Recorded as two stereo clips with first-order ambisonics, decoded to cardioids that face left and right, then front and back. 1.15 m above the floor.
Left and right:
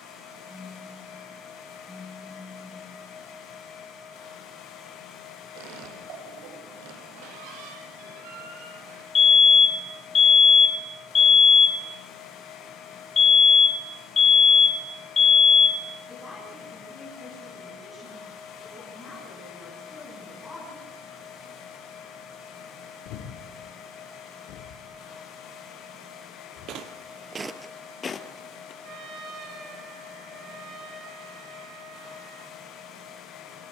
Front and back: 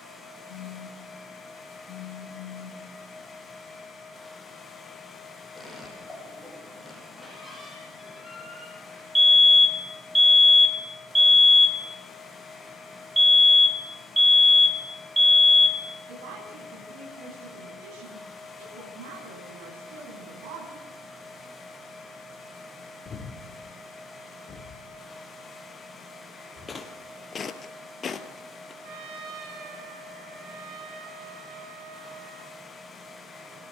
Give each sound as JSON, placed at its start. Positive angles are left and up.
{"t": 0.5, "sound": "a phone buzzing", "azimuth_deg": 15, "distance_m": 2.5}
{"t": 5.5, "sound": "a squeak", "azimuth_deg": -90, "distance_m": 6.5}
{"t": 9.2, "sound": "a fire alarm", "azimuth_deg": 95, "distance_m": 1.2}
{"t": 16.1, "sound": "a woman speaking", "azimuth_deg": 170, "distance_m": 9.5}
{"t": 23.1, "sound": "breathing", "azimuth_deg": 65, "distance_m": 2.0}
{"t": 26.7, "sound": "footsteps", "azimuth_deg": -70, "distance_m": 1.6}
{"t": 28.8, "sound": "a trumpet", "azimuth_deg": -140, "distance_m": 3.5}